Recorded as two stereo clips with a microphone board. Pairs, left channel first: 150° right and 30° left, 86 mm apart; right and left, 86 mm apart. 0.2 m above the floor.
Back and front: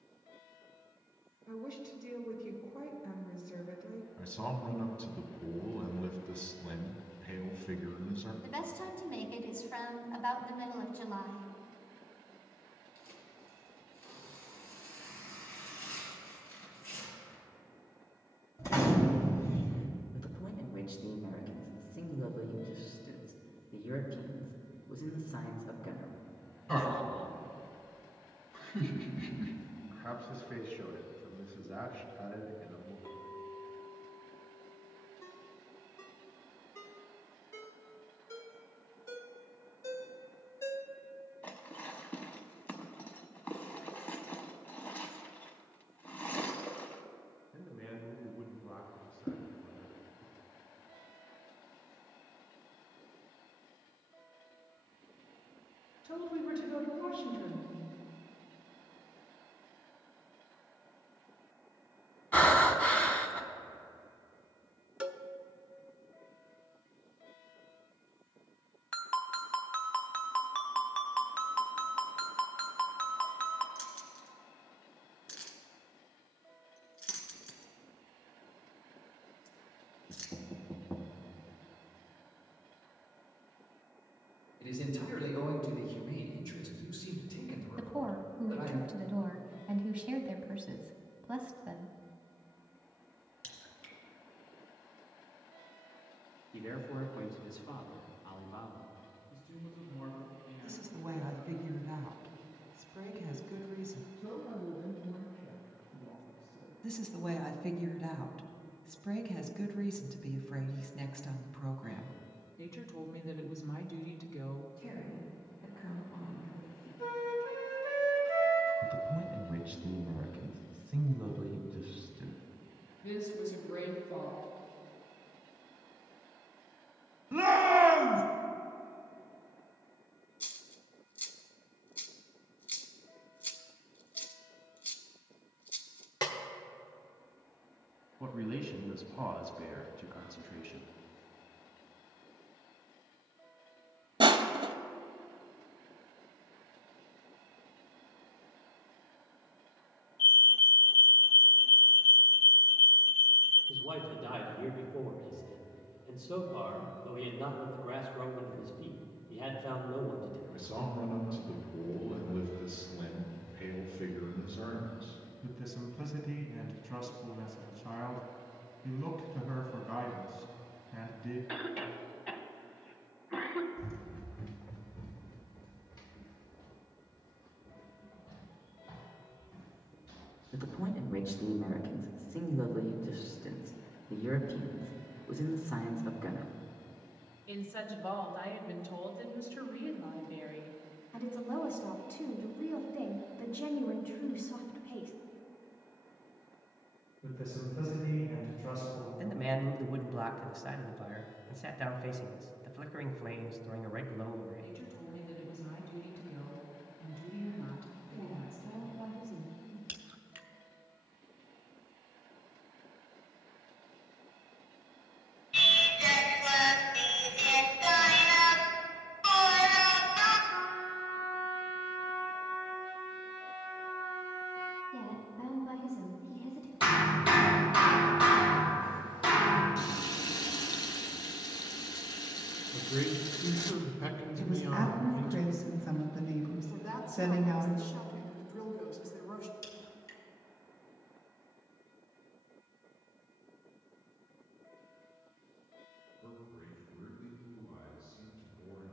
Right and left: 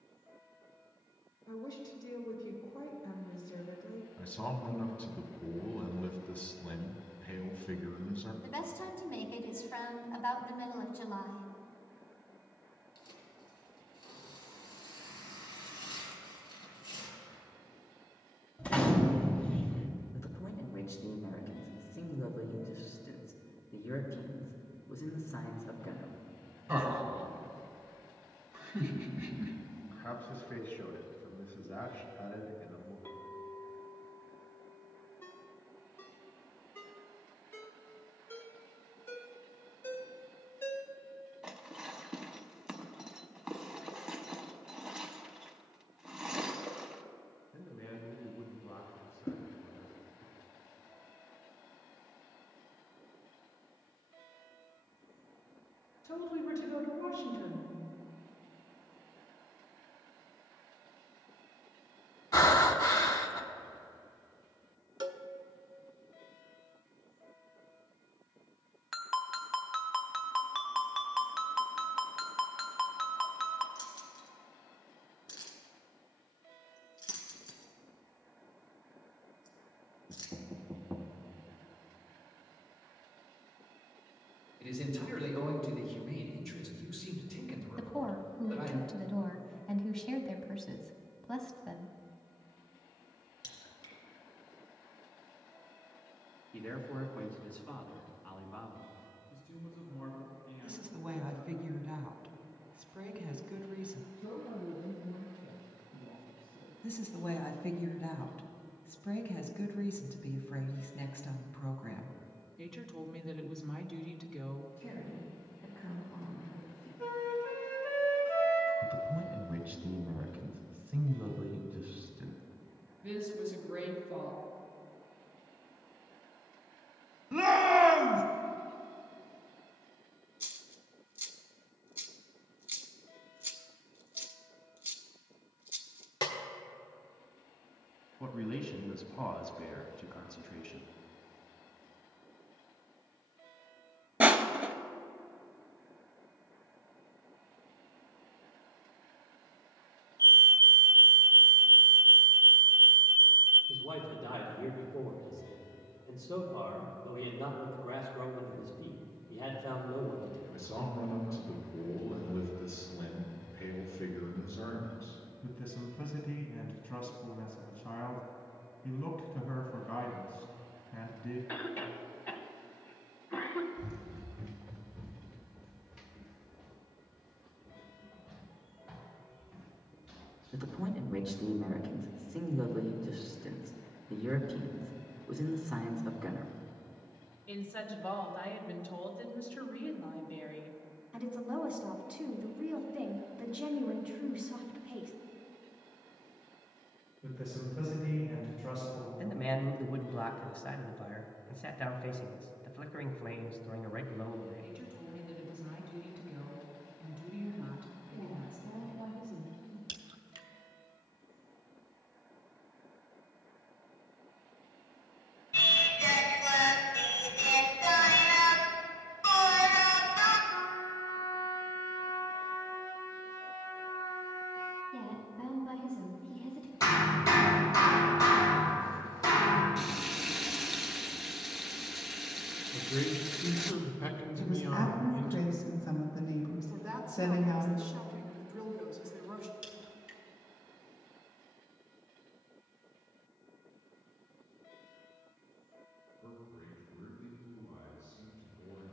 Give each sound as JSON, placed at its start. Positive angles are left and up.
{"t": 1.5, "sound": "a woman speaking", "azimuth_deg": -115, "distance_m": 2.5}
{"t": 4.2, "sound": "a man speaking", "azimuth_deg": -110, "distance_m": 1.0}
{"t": 8.4, "sound": "a woman speaking", "azimuth_deg": -100, "distance_m": 1.1}
{"t": 12.9, "sound": "tearing paper", "azimuth_deg": -95, "distance_m": 4.0}
{"t": 18.6, "sound": "a gunshot", "azimuth_deg": -150, "distance_m": 1.3}
{"t": 20.1, "sound": "a man speaking", "azimuth_deg": -140, "distance_m": 2.0}
{"t": 26.7, "sound": "laughter", "azimuth_deg": 150, "distance_m": 1.6}
{"t": 29.9, "sound": "a man speaking", "azimuth_deg": -90, "distance_m": 1.4}
{"t": 33.0, "sound": "a clink", "azimuth_deg": -135, "distance_m": 1.1}
{"t": 35.2, "sound": "a ringtone", "azimuth_deg": -130, "distance_m": 1.1}
{"t": 41.4, "sound": "dishes clattering", "azimuth_deg": 160, "distance_m": 0.7}
{"t": 47.5, "sound": "a man speaking", "azimuth_deg": -85, "distance_m": 1.1}
{"t": 49.3, "sound": "a thud", "azimuth_deg": -140, "distance_m": 0.7}
{"t": 56.0, "sound": "a woman speaking", "azimuth_deg": -135, "distance_m": 3.5}
{"t": 62.3, "sound": "breathing", "azimuth_deg": -85, "distance_m": 0.7}
{"t": 65.0, "sound": "a cowbell", "azimuth_deg": 105, "distance_m": 0.6}
{"t": 68.9, "sound": "a ringtone", "azimuth_deg": 170, "distance_m": 0.7}
{"t": 73.8, "sound": "keys jangling", "azimuth_deg": -75, "distance_m": 1.7}
{"t": 80.1, "sound": "knocking", "azimuth_deg": 155, "distance_m": 1.0}
{"t": 84.6, "sound": "a man speaking", "azimuth_deg": 180, "distance_m": 4.0}
{"t": 87.8, "sound": "a woman speaking", "azimuth_deg": -15, "distance_m": 1.0}
{"t": 93.4, "sound": "a crack", "azimuth_deg": -85, "distance_m": 2.5}
{"t": 96.5, "sound": "a man speaking", "azimuth_deg": -160, "distance_m": 1.6}
{"t": 99.3, "sound": "a man speaking", "azimuth_deg": -145, "distance_m": 1.8}
{"t": 100.6, "sound": "a woman speaking", "azimuth_deg": 45, "distance_m": 1.2}
{"t": 104.2, "sound": "a man speaking", "azimuth_deg": -90, "distance_m": 3.0}
{"t": 106.8, "sound": "a woman speaking", "azimuth_deg": -75, "distance_m": 1.2}
{"t": 112.6, "sound": "a woman speaking", "azimuth_deg": 180, "distance_m": 1.5}
{"t": 114.8, "sound": "a woman speaking", "azimuth_deg": -150, "distance_m": 2.0}
{"t": 117.0, "sound": "a flute", "azimuth_deg": -150, "distance_m": 2.5}
{"t": 118.8, "sound": "a man speaking", "azimuth_deg": 80, "distance_m": 1.3}
{"t": 123.0, "sound": "a woman speaking", "azimuth_deg": 160, "distance_m": 3.0}
{"t": 127.3, "sound": "a shout", "azimuth_deg": 35, "distance_m": 1.0}
{"t": 130.4, "sound": "a dropped coin", "azimuth_deg": 150, "distance_m": 0.6}
{"t": 136.2, "sound": "a snare drum", "azimuth_deg": -110, "distance_m": 1.2}
{"t": 138.2, "sound": "a man speaking", "azimuth_deg": -35, "distance_m": 1.1}
{"t": 144.2, "sound": "crushing", "azimuth_deg": 20, "distance_m": 0.5}
{"t": 150.2, "sound": "a fire alarm", "azimuth_deg": -100, "distance_m": 3.0}
{"t": 153.7, "sound": "a man speaking", "azimuth_deg": -125, "distance_m": 3.5}
{"t": 160.5, "sound": "a man speaking", "azimuth_deg": -130, "distance_m": 2.0}
{"t": 165.4, "sound": "a man speaking", "azimuth_deg": -55, "distance_m": 1.5}
{"t": 171.5, "sound": "a cough", "azimuth_deg": -85, "distance_m": 1.1}
{"t": 173.8, "sound": "running footsteps", "azimuth_deg": 120, "distance_m": 0.7}
{"t": 180.5, "sound": "a man speaking", "azimuth_deg": 175, "distance_m": 1.5}
{"t": 187.5, "sound": "a woman speaking", "azimuth_deg": -130, "distance_m": 1.3}
{"t": 191.1, "sound": "a woman speaking", "azimuth_deg": 160, "distance_m": 1.5}
{"t": 197.2, "sound": "a man speaking", "azimuth_deg": 175, "distance_m": 3.5}
{"t": 199.2, "sound": "a man speaking", "azimuth_deg": -55, "distance_m": 1.0}
{"t": 204.6, "sound": "a woman speaking", "azimuth_deg": 155, "distance_m": 2.0}
{"t": 208.1, "sound": "a woman speaking", "azimuth_deg": -95, "distance_m": 4.0}
{"t": 209.9, "sound": "a crack", "azimuth_deg": 100, "distance_m": 0.6}
{"t": 215.5, "sound": "singing", "azimuth_deg": -70, "distance_m": 1.5}
{"t": 220.5, "sound": "a trumpet", "azimuth_deg": -80, "distance_m": 1.2}
{"t": 224.9, "sound": "a woman speaking", "azimuth_deg": -155, "distance_m": 1.4}
{"t": 226.8, "sound": "hammering", "azimuth_deg": -135, "distance_m": 3.0}
{"t": 229.8, "sound": "frying", "azimuth_deg": 175, "distance_m": 0.7}
{"t": 232.7, "sound": "a man speaking", "azimuth_deg": -130, "distance_m": 1.5}
{"t": 234.4, "sound": "a woman speaking", "azimuth_deg": -110, "distance_m": 2.5}
{"t": 236.7, "sound": "a woman speaking", "azimuth_deg": 160, "distance_m": 2.0}
{"t": 239.6, "sound": "a crack", "azimuth_deg": 165, "distance_m": 2.0}
{"t": 246.2, "sound": "a man speaking", "azimuth_deg": -135, "distance_m": 3.0}